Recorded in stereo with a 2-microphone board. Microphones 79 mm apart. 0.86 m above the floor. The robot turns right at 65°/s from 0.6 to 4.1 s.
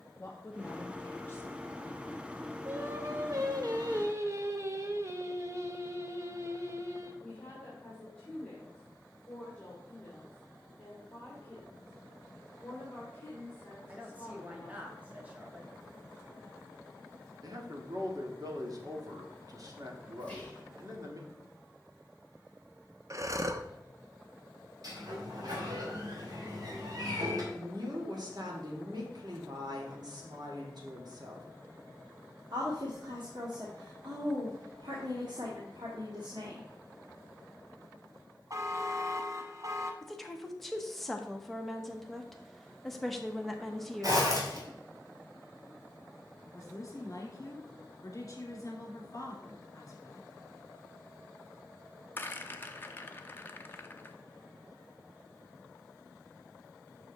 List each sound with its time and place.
0.2 s a woman speaking: 70° left, 1.0 m; by 1.8 s 150° left, 1.0 m
2.6 s singing: 150° right, 0.8 m; by 7.1 s 55° right, 0.8 m
7.2 s a woman speaking: 20° left (ahead or behind), 3 m
13.9 s a woman speaking: 20° right (ahead or behind), 1.8 m
17.4 s a man speaking: 50° right (ahead or behind), 1.7 m
20.2 s whispering: 15° left (ahead or behind), 4 m
23.1 s breathing: 40° right (ahead or behind), 0.5 m
24.8 s a sliding door: 55° right (ahead or behind), 3 m
27.5 s a woman speaking: 60° right (ahead or behind), 2 m
32.5 s a woman speaking: 70° right (ahead or behind), 1.9 m
38.5 s a buzzer: 45° right (ahead or behind), 1.1 m
40.0 s a woman speaking: 5° left (ahead or behind), 1.0 m
44.0 s a zipper: 50° right (ahead or behind), 2 m
46.5 s a woman speaking: 40° left (ahead or behind), 2.5 m
52.2 s a rattle: 25° left (ahead or behind), 0.6 m